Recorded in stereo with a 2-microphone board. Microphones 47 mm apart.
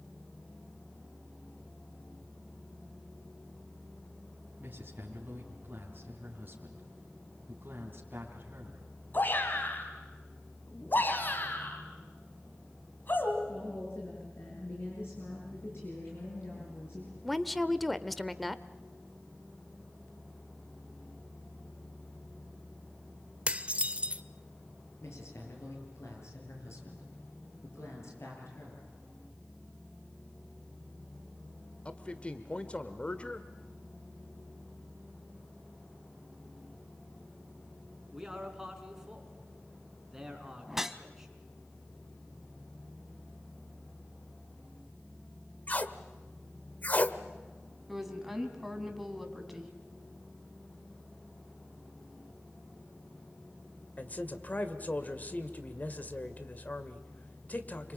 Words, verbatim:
Missus Vanderlooy glanced at her husband, who glanced back at her. When shall we do it, Mister McNutt? Missus Vanderlooy glanced at her husband, who glanced back at her. Up fifteen points on a merger? We are a party of four. There are conventions. It was an unpardonable liberty. And since a private soldier seems to be necessary to this army, TikTok is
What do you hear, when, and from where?
4.6 s a woman speaking: 45° right (ahead or behind), 3.5 m
9.1 s a shout: 45° left (ahead or behind), 2.5 m
13.5 s a woman speaking: 60° left (ahead or behind), 6.5 m
17.2 s a woman speaking: centre (ahead or behind), 0.9 m
23.5 s dishes clattering: 30° right (ahead or behind), 0.8 m
25.0 s a woman speaking: 80° left, 8.5 m
31.9 s a man speaking: 25° left (ahead or behind), 1.1 m
38.1 s a man speaking: 10° right (ahead or behind), 4.5 m
40.7 s a whoosh: 5° right (ahead or behind), 1.0 m
45.7 s tape being pulled: 35° left (ahead or behind), 1.1 m
47.9 s a woman speaking: 5° right (ahead or behind), 3.5 m
54.0 s a man speaking: 35° left (ahead or behind), 1.7 m